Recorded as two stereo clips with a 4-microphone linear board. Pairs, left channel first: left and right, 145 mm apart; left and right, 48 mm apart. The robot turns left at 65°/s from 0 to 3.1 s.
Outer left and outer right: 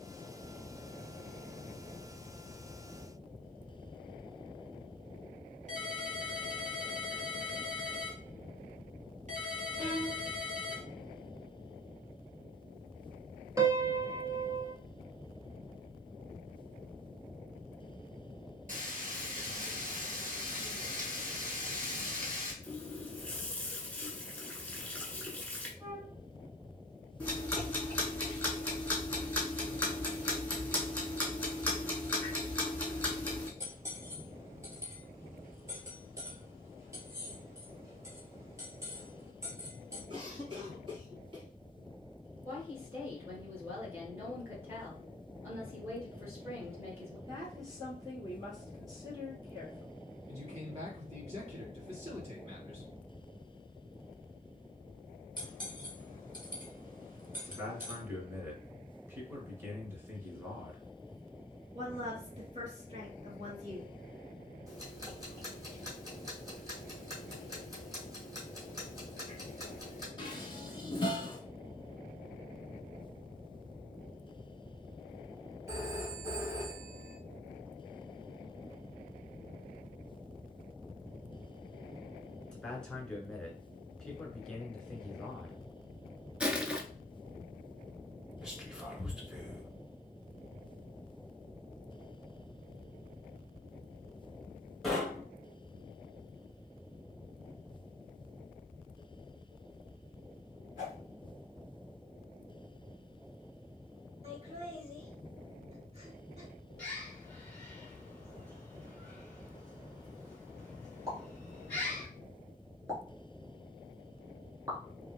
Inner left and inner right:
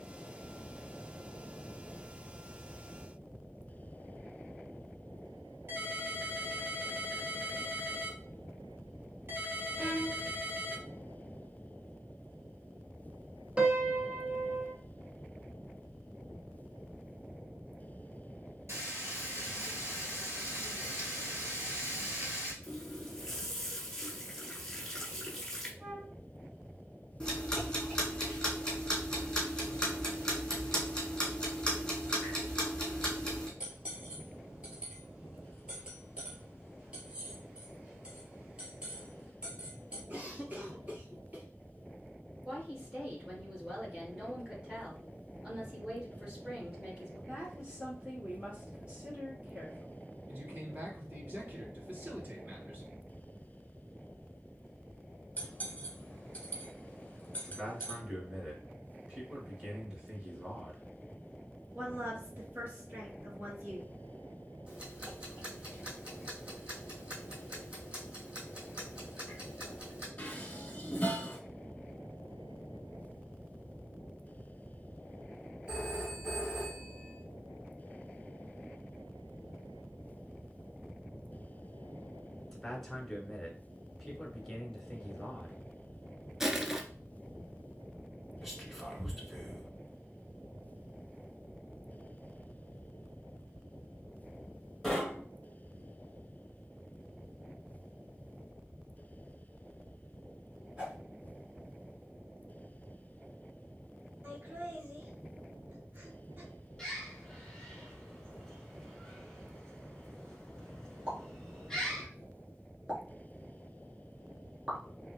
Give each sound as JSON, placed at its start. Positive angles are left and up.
{"t": 5.7, "sound": "a ringtone", "side_deg": -50, "distance_m": 1.9}
{"t": 9.8, "sound": "a violin", "side_deg": -35, "distance_m": 1.7}
{"t": 13.6, "sound": "a piano", "side_deg": -20, "distance_m": 0.5}
{"t": 18.7, "sound": "frying", "side_deg": -60, "distance_m": 1.4}
{"t": 22.6, "sound": "a running tap", "side_deg": 10, "distance_m": 1.1}
{"t": 25.8, "sound": "a flute", "side_deg": -15, "distance_m": 0.5}
{"t": 27.2, "sound": "ticking", "side_deg": 10, "distance_m": 1.8}
{"t": 33.6, "sound": "cutlery clinking", "side_deg": -20, "distance_m": 1.4}
{"t": 40.1, "sound": "a cough", "side_deg": -35, "distance_m": 2.0}
{"t": 42.5, "sound": "a woman speaking", "side_deg": -15, "distance_m": 2.5}
{"t": 47.3, "sound": "a woman speaking", "side_deg": -25, "distance_m": 2.0}
{"t": 50.3, "sound": "a man speaking", "side_deg": -40, "distance_m": 2.5}
{"t": 55.4, "sound": "cutlery clinking", "side_deg": 30, "distance_m": 0.9}
{"t": 57.4, "sound": "a man speaking", "side_deg": -15, "distance_m": 1.9}
{"t": 61.8, "sound": "a woman speaking", "side_deg": -50, "distance_m": 2.0}
{"t": 64.7, "sound": "ticking", "side_deg": -25, "distance_m": 2.0}
{"t": 70.2, "sound": "dishes clattering", "side_deg": 30, "distance_m": 0.9}
{"t": 75.7, "sound": "a phone ringing", "side_deg": -20, "distance_m": 1.6}
{"t": 82.5, "sound": "a man speaking", "side_deg": 5, "distance_m": 1.2}
{"t": 86.4, "sound": "crushing", "side_deg": -10, "distance_m": 0.6}
{"t": 88.4, "sound": "whispering", "side_deg": -5, "distance_m": 1.1}
{"t": 94.8, "sound": "knocking", "side_deg": 0, "distance_m": 1.6}
{"t": 100.8, "sound": "a whoosh", "side_deg": -25, "distance_m": 2.0}
{"t": 104.2, "sound": "laughter", "side_deg": -45, "distance_m": 2.0}
{"t": 106.8, "sound": "a bird", "side_deg": 10, "distance_m": 2.0}
{"t": 111.1, "sound": "a pop", "side_deg": -25, "distance_m": 1.1}